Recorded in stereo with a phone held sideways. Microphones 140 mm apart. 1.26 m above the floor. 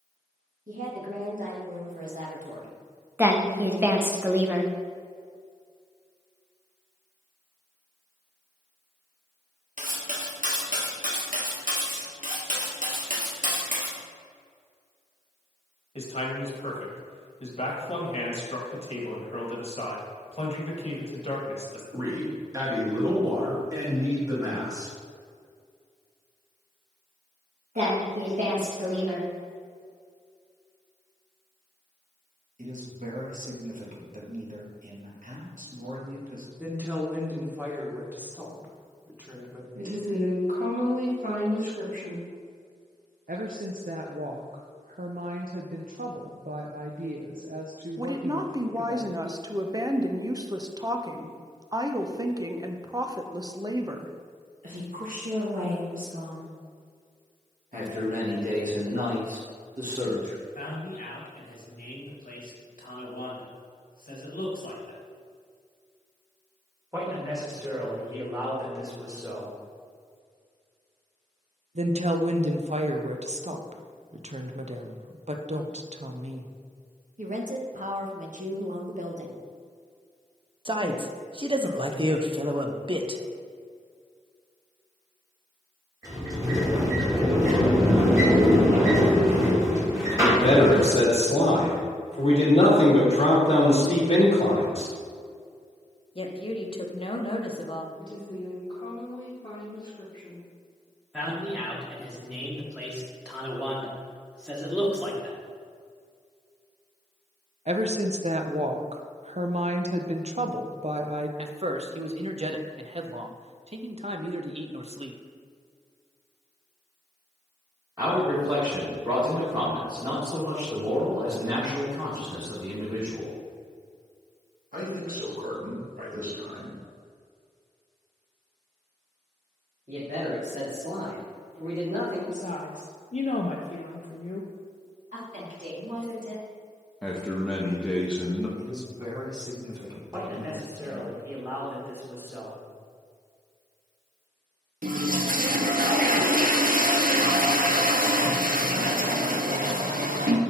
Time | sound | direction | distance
0.7 | a woman speaking | 70° right (ahead or behind) | 1.6 m
3.2 | a woman speaking | 15° right (ahead or behind) | 0.8 m
9.8 | cutlery clinking | 70° right (ahead or behind) | 1.3 m
15.9 | a man speaking | 45° left (ahead or behind) | 1.4 m
21.9 | a man speaking | 25° right (ahead or behind) | 1.7 m
27.8 | a woman speaking | 65° right (ahead or behind) | 2.0 m
32.6 | a man speaking | 70° right (ahead or behind) | 1.4 m
36.6 | a woman speaking | 15° right (ahead or behind) | 1.4 m
39.8 | a woman speaking | 70° right (ahead or behind) | 1.8 m
43.3 | a woman speaking | 80° right | 0.5 m
48.0 | a woman speaking | 30° right (ahead or behind) | 0.5 m
54.6 | a woman speaking | 70° right (ahead or behind) | 1.0 m
57.7 | a man speaking | 65° right (ahead or behind) | 1.6 m
60.5 | a man speaking | 80° left | 1.6 m
66.9 | a man speaking | 25° right (ahead or behind) | 2 m
71.8 | a woman speaking | 55° right (ahead or behind) | 0.5 m
77.2 | a woman speaking | 60° right (ahead or behind) | 0.8 m
80.7 | a man speaking | 35° right (ahead or behind) | 0.5 m
86.0 | a sliding door | 25° right (ahead or behind) | 2 m
90.2 | a man speaking | 45° left (ahead or behind) | 1.2 m
96.2 | a woman speaking | 40° left (ahead or behind) | 0.8 m
98.0 | a woman speaking | 25° left (ahead or behind) | 1.2 m
101.1 | a man speaking | 5° right (ahead or behind) | 1.2 m
107.7 | a woman speaking | 55° right (ahead or behind) | 0.5 m
111.4 | a man speaking | 50° right (ahead or behind) | 0.5 m
118.0 | a man speaking | 30° right (ahead or behind) | 2 m
124.7 | a man speaking | 80° right | 1.5 m
129.9 | a man speaking | 65° right (ahead or behind) | 2.5 m
132.3 | a woman speaking | 60° left (ahead or behind) | 0.5 m
135.1 | a woman speaking | 70° right (ahead or behind) | 2 m
137.0 | a man speaking | 5° left (ahead or behind) | 0.7 m
138.6 | a man speaking | 30° right (ahead or behind) | 2 m
140.1 | a man speaking | 15° right (ahead or behind) | 1.7 m
144.8 | a toilet flushing | 85° right | 0.6 m